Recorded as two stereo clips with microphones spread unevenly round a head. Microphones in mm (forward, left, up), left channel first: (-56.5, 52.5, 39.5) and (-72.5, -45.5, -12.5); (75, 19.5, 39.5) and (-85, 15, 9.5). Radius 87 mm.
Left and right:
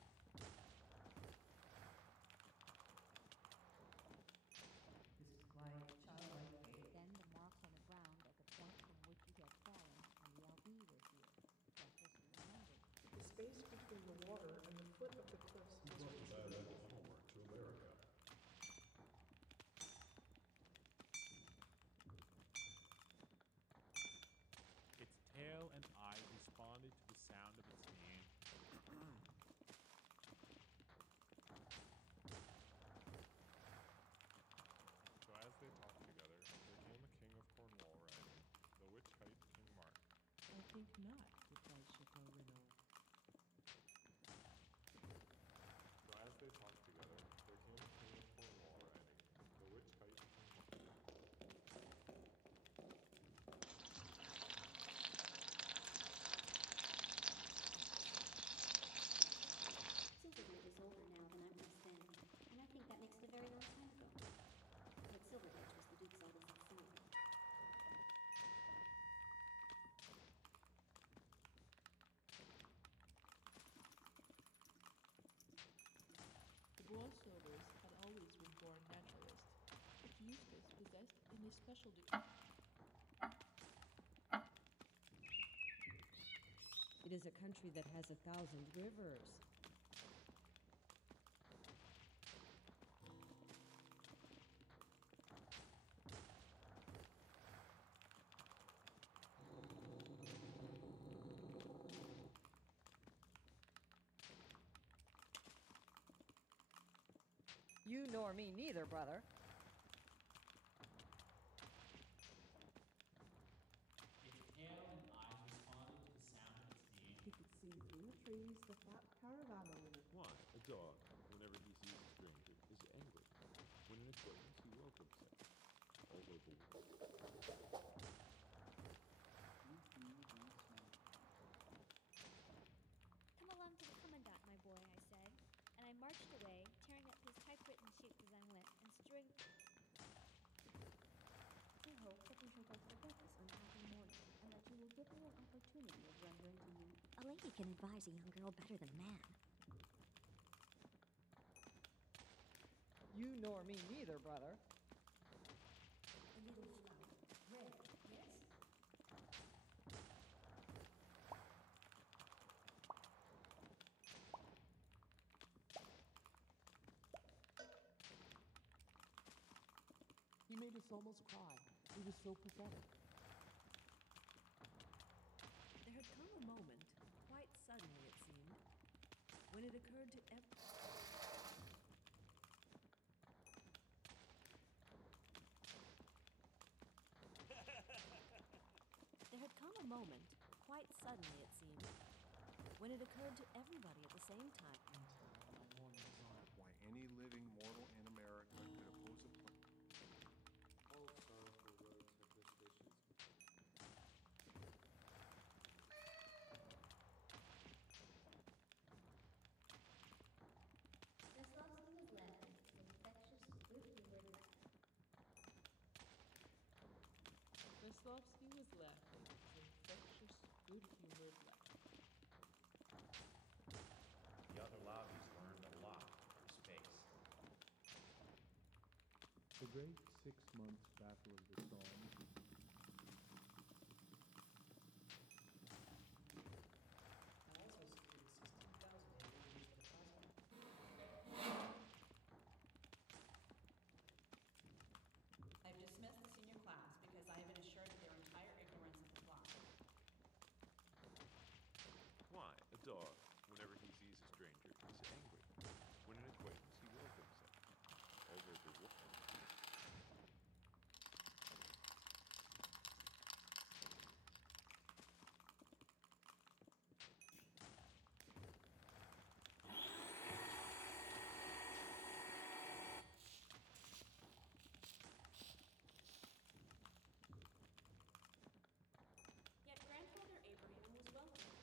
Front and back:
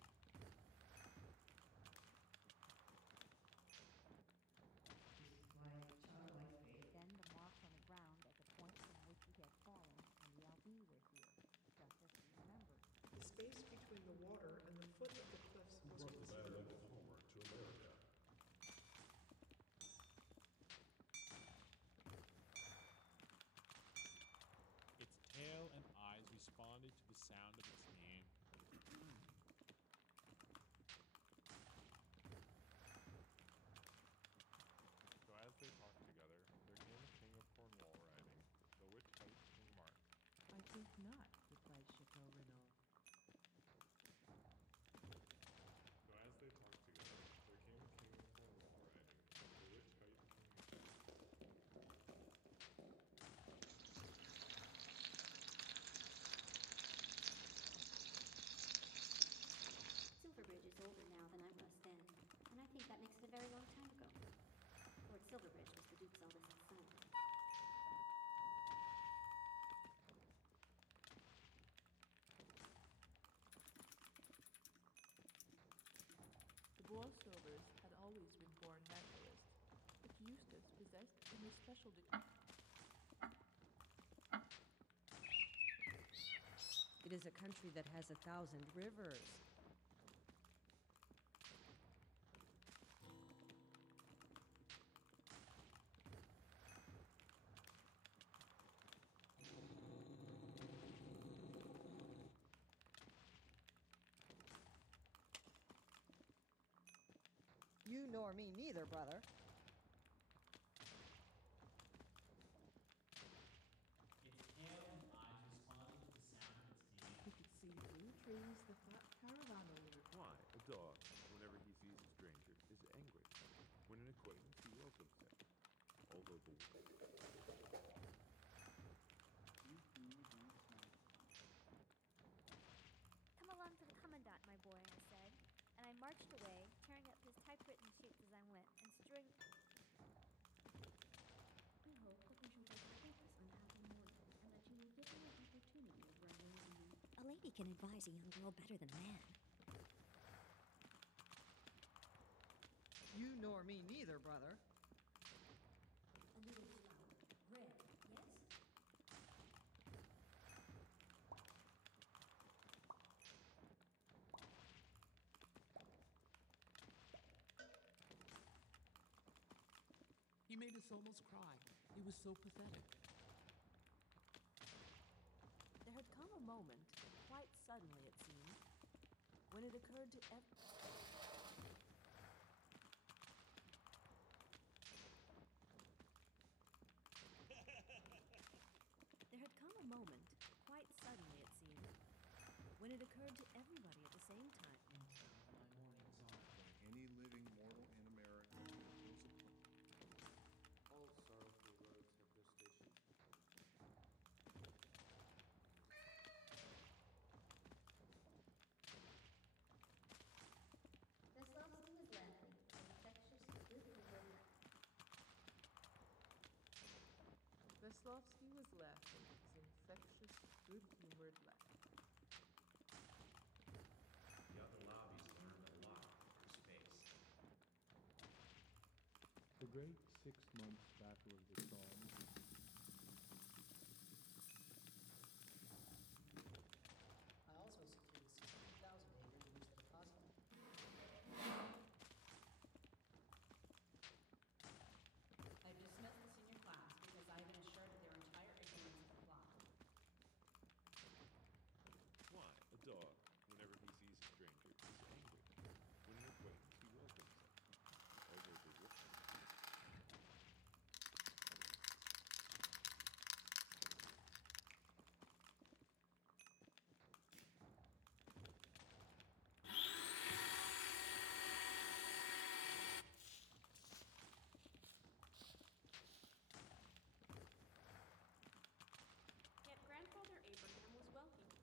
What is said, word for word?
Then the mark on the ground at the point from which you had fallen and the L B were here. That's what you remember. The space between the water and the foot of the cliffs was visible. Homework to America. Its tail and eyes responded to the sound of its name. So as they talked together, there came a king of Cornwall riding, the which hight King Mark. I think not, replied Chateau Renaud. So as they talked together, there came a king of Cornwall riding, the which hight King Silverglade is older now than I was then, and I think that makes it a very long time ago. But Silverglade was the Duke's eldest son. The Borlsovers had always been born naturalists, but Eustace possessed in his special degree. It is a country that has a thousand rivers. You nor me neither, brother. Its tail and eyes responded to the sound of its name. He could see through the trees the flat panorama. Why? A dog, whenever he sees a stranger, is angry. When an acquaintance, he welcomes him. Although the Come along to the Commandant, my boy, I said. And I marched away, tearing up his typewritten sheets as I went, and strewing... I hope that we shall go together on Saturday morning, and that you will give me an opportunity of rendering to you... A lady can advise a young girl better than a man. You nor me neither, brother. A little smile. Red, yes? He made us almost cry. He was so pathetic. There had come a moment, quite suddenly it seemed, when it occurred to every... There had come a moment, quite suddenly it seemed, when it occurred to everybody at the same time. Why any living mortal in America could oppose a plan. All sorrowful roads have this vision. The sauce was landed, and the textures of good river. Veslovsky was laughing, his infectious, good-humored laugh. The other lobbies learned a lot through space. The great six months battle of the Somme. I also secured sixteen thousand acres for the cosmos. I dismissed the senior class because I have been assured of their entire ignorance of the plot. Why? A dog, whenever he sees a stranger, is angry. When an acquaintance, he welcomes him. Although the wolf. Yet grandfather Abraham was welcome,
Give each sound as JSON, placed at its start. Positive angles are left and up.
{"t": 5.2, "sound": "a man speaking", "azimuth_deg": 150, "distance_m": 9.0}
{"t": 6.9, "sound": "a woman speaking", "azimuth_deg": -75, "distance_m": 0.9}
{"t": 13.2, "sound": "a woman speaking", "azimuth_deg": -50, "distance_m": 4.0}
{"t": 15.8, "sound": "a man speaking", "azimuth_deg": -60, "distance_m": 4.5}
{"t": 18.6, "sound": "hammering", "azimuth_deg": 175, "distance_m": 5.5}
{"t": 25.0, "sound": "a man speaking", "azimuth_deg": -55, "distance_m": 0.6}
{"t": 28.7, "sound": "throat clearing", "azimuth_deg": -155, "distance_m": 2.0}
{"t": 35.3, "sound": "a man speaking", "azimuth_deg": -90, "distance_m": 0.8}
{"t": 40.5, "sound": "a woman speaking", "azimuth_deg": -80, "distance_m": 1.2}
{"t": 46.1, "sound": "a man speaking", "azimuth_deg": -145, "distance_m": 3.0}
{"t": 50.7, "sound": "running footsteps", "azimuth_deg": 160, "distance_m": 7.0}
{"t": 53.6, "sound": "frying", "azimuth_deg": -170, "distance_m": 1.4}
{"t": 60.2, "sound": "a woman speaking", "azimuth_deg": 100, "distance_m": 3.0}
{"t": 67.1, "sound": "a flute", "azimuth_deg": 60, "distance_m": 0.7}
{"t": 73.5, "sound": "typing on a keyboard", "azimuth_deg": 15, "distance_m": 1.6}
{"t": 76.8, "sound": "a woman speaking", "azimuth_deg": 105, "distance_m": 1.7}
{"t": 82.1, "sound": "ticking", "azimuth_deg": 175, "distance_m": 0.5}
{"t": 85.2, "sound": "a bird", "azimuth_deg": 15, "distance_m": 1.1}
{"t": 87.0, "sound": "a woman speaking", "azimuth_deg": 110, "distance_m": 0.8}
{"t": 93.0, "sound": "a guitar", "azimuth_deg": 55, "distance_m": 1.3}
{"t": 99.4, "sound": "breathing", "azimuth_deg": 40, "distance_m": 1.1}
{"t": 105.3, "sound": "a clap", "azimuth_deg": 100, "distance_m": 2.5}
{"t": 107.8, "sound": "a woman speaking", "azimuth_deg": -125, "distance_m": 0.5}
{"t": 114.2, "sound": "a man speaking", "azimuth_deg": -120, "distance_m": 9.5}
{"t": 117.2, "sound": "a woman speaking", "azimuth_deg": -40, "distance_m": 1.6}
{"t": 120.1, "sound": "a man speaking", "azimuth_deg": 130, "distance_m": 0.9}
{"t": 126.7, "sound": "a whoosh", "azimuth_deg": -145, "distance_m": 2.5}
{"t": 129.6, "sound": "a man speaking", "azimuth_deg": -80, "distance_m": 2.0}
{"t": 133.4, "sound": "a woman speaking", "azimuth_deg": 115, "distance_m": 0.9}
{"t": 139.4, "sound": "a piano", "azimuth_deg": -5, "distance_m": 2.0}
{"t": 141.8, "sound": "a woman speaking", "azimuth_deg": -155, "distance_m": 1.9}
{"t": 147.2, "sound": "a woman speaking", "azimuth_deg": -45, "distance_m": 0.6}
{"t": 153.1, "sound": "a woman speaking", "azimuth_deg": -5, "distance_m": 0.7}
{"t": 156.3, "sound": "a woman speaking", "azimuth_deg": -115, "distance_m": 7.5}
{"t": 161.3, "sound": "a pop", "azimuth_deg": -160, "distance_m": 1.4}
{"t": 167.6, "sound": "a cowbell", "azimuth_deg": -155, "distance_m": 3.0}
{"t": 170.5, "sound": "a woman speaking", "azimuth_deg": 0, "distance_m": 1.1}
{"t": 175.9, "sound": "a woman speaking", "azimuth_deg": 75, "distance_m": 1.0}
{"t": 180.6, "sound": "a sliding door", "azimuth_deg": -120, "distance_m": 1.5}
{"t": 187.5, "sound": "laughter", "azimuth_deg": 170, "distance_m": 1.1}
{"t": 189.3, "sound": "a woman speaking", "azimuth_deg": -130, "distance_m": 0.6}
{"t": 194.9, "sound": "a woman speaking", "azimuth_deg": -125, "distance_m": 3.0}
{"t": 196.6, "sound": "a man speaking", "azimuth_deg": 165, "distance_m": 1.6}
{"t": 198.5, "sound": "a guitar", "azimuth_deg": 110, "distance_m": 1.7}
{"t": 200.9, "sound": "a man speaking", "azimuth_deg": 115, "distance_m": 2.5}
{"t": 205.6, "sound": "a cat meowing", "azimuth_deg": -150, "distance_m": 7.5}
{"t": 211.3, "sound": "a woman speaking", "azimuth_deg": -70, "distance_m": 5.0}
{"t": 217.8, "sound": "a woman speaking", "azimuth_deg": 110, "distance_m": 1.5}
{"t": 224.5, "sound": "a man speaking", "azimuth_deg": -175, "distance_m": 6.0}
{"t": 229.6, "sound": "a man speaking", "azimuth_deg": -65, "distance_m": 0.8}
{"t": 231.6, "sound": "a running tap", "azimuth_deg": 0, "distance_m": 0.5}
{"t": 237.5, "sound": "a man speaking", "azimuth_deg": 75, "distance_m": 4.5}
{"t": 240.5, "sound": "sawing", "azimuth_deg": -130, "distance_m": 9.5}
{"t": 245.6, "sound": "a woman speaking", "azimuth_deg": -115, "distance_m": 7.0}
{"t": 252.3, "sound": "a man speaking", "azimuth_deg": -175, "distance_m": 1.0}
{"t": 257.9, "sound": "a squeak", "azimuth_deg": 110, "distance_m": 6.5}
{"t": 259.9, "sound": "ticking", "azimuth_deg": 25, "distance_m": 1.1}
{"t": 264.7, "sound": "a finger snap", "azimuth_deg": 95, "distance_m": 2.0}
{"t": 267.3, "sound": "a clunk", "azimuth_deg": 100, "distance_m": 2.5}
{"t": 269.6, "sound": "a blender", "azimuth_deg": 0, "distance_m": 0.9}
{"t": 273.1, "sound": "footsteps", "azimuth_deg": -30, "distance_m": 1.9}
{"t": 279.6, "sound": "a woman speaking", "azimuth_deg": -95, "distance_m": 4.0}